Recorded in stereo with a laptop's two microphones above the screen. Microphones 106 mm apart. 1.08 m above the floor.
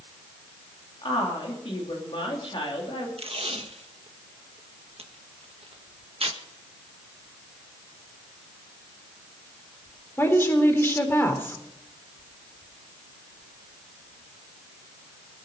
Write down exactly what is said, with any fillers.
Ah, if you were my child, I... Why does your ladyship ask?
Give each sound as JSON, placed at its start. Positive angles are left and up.
{"t": 1.0, "sound": "a woman speaking", "side_deg": 55, "distance_m": 2.5}
{"t": 3.2, "sound": "tape being pulled", "side_deg": -65, "distance_m": 1.2}
{"t": 10.2, "sound": "a woman speaking", "side_deg": 20, "distance_m": 3.5}